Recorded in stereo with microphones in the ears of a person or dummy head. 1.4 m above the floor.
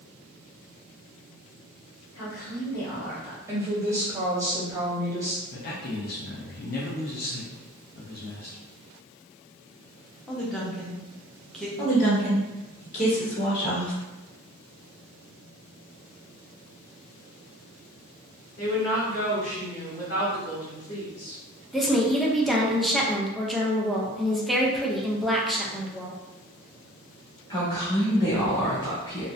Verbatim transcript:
How kind they all are. And for this cause, Saint Palamedes, but acting in this manner, he never loses sight of his master. Oh, the Duncan. Kiss. Oh, the Duncan. Kisses wash off. They would not go, she knew, without the golden fleece. This may either be done in Shetland or German wool, and is very pretty in black Shetland wool. How kind they all are, thought Pierre.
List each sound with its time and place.
2.1 s a woman speaking: 80° left, 1.3 m
3.5 s a woman speaking: 15° right (ahead or behind), 0.8 m
5.5 s a man speaking: 45° left (ahead or behind), 0.5 m
10.3 s a woman speaking: centre (ahead or behind), 0.6 m
11.8 s a woman speaking: 35° left (ahead or behind), 0.9 m
18.6 s a woman speaking: 75° left (ahead or behind), 1.3 m
21.7 s a woman speaking: centre (ahead or behind), 0.5 m
27.5 s a woman speaking: 20° left (ahead or behind), 1.0 m